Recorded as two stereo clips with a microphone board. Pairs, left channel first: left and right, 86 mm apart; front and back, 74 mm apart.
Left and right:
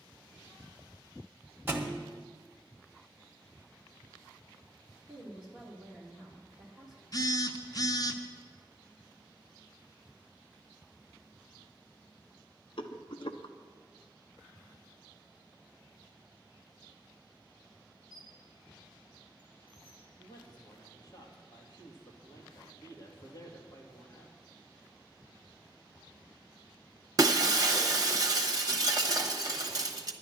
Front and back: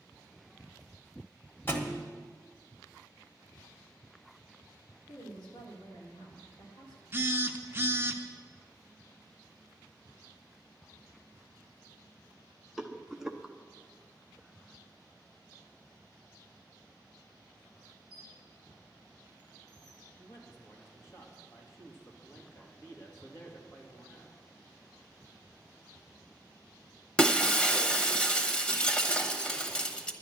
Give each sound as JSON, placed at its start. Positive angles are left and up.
{"t": 1.7, "sound": "a thud", "azimuth_deg": -40, "distance_m": 1.4}
{"t": 5.1, "sound": "a woman speaking", "azimuth_deg": 5, "distance_m": 3.0}
{"t": 7.1, "sound": "a phone buzzing", "azimuth_deg": 125, "distance_m": 0.7}
{"t": 12.8, "sound": "a rattle", "azimuth_deg": 95, "distance_m": 0.7}
{"t": 18.1, "sound": "a squeak", "azimuth_deg": 80, "distance_m": 6.5}
{"t": 20.2, "sound": "a man speaking", "azimuth_deg": 50, "distance_m": 2.5}
{"t": 27.2, "sound": "breaking glass", "azimuth_deg": -70, "distance_m": 0.9}